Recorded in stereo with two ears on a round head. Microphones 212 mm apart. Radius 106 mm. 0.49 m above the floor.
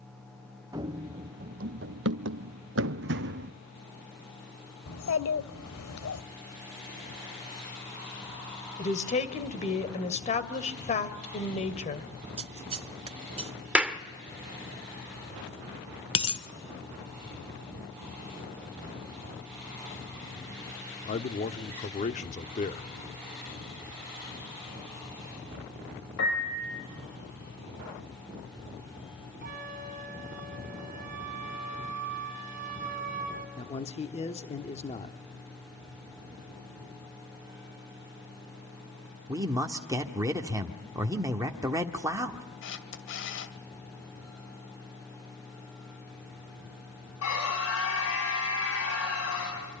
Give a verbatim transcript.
It is taken to be an established fact in nature I've been wanting the preparations out there. At once he is and is not. We must get rid of him, or he may wreck the Red Cloud.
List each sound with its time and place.
0.7 s running footsteps: 15° right (ahead or behind), 1.0 m; by 3.5 s 50° right (ahead or behind), 1.3 m
4.9 s a child speaking: 65° left (ahead or behind), 1.4 m
8.8 s a woman speaking: 30° left (ahead or behind), 2 m
12.4 s scissors: 25° right (ahead or behind), 1.1 m
13.8 s a clap: 5° right (ahead or behind), 1.4 m
16.1 s a dropped coin: 25° left (ahead or behind), 0.8 m
21.1 s a man speaking: 30° left (ahead or behind), 0.9 m
26.2 s a piano: 60° left (ahead or behind), 7.5 m
29.4 s a flute: 40° right (ahead or behind), 4.5 m
33.6 s a man speaking: 25° left (ahead or behind), 1.2 m
39.3 s a man speaking: 15° right (ahead or behind), 1.3 m
42.6 s a camera shutter: 55° left (ahead or behind), 2 m
47.2 s a scream: 70° left (ahead or behind), 4.5 m